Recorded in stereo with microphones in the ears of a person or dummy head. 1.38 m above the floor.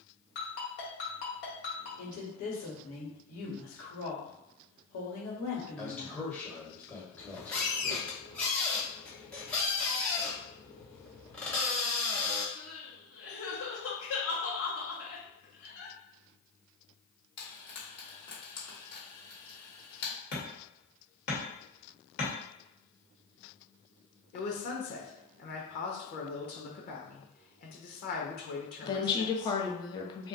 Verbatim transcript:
Into this opening, you must crawl, holding a lamp in your hand. That's to her side, it's not to us. It was sunset, and I paused for a little to look about me and to decide which way to turn. Then she departed with her companion.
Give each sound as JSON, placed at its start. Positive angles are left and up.
{"t": 0.3, "sound": "a ringtone", "side_deg": 65, "distance_m": 1.2}
{"t": 2.0, "sound": "a woman speaking", "side_deg": 85, "distance_m": 1.4}
{"t": 5.8, "sound": "a man speaking", "side_deg": 15, "distance_m": 1.2}
{"t": 7.2, "sound": "a squeak", "side_deg": 10, "distance_m": 0.7}
{"t": 12.6, "sound": "crying", "side_deg": 80, "distance_m": 1.0}
{"t": 17.4, "sound": "frying", "side_deg": 65, "distance_m": 1.4}
{"t": 20.3, "sound": "hammering", "side_deg": 75, "distance_m": 1.4}
{"t": 24.3, "sound": "a man speaking", "side_deg": 45, "distance_m": 0.8}
{"t": 28.8, "sound": "a woman speaking", "side_deg": 30, "distance_m": 0.7}